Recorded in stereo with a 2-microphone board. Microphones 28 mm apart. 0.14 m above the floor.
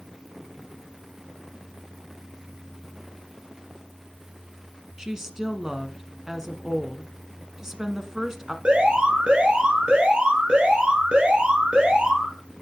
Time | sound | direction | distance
5.0 | a woman speaking | 20° right (ahead or behind) | 1.1 m
8.7 | an alarm | 45° right (ahead or behind) | 2.5 m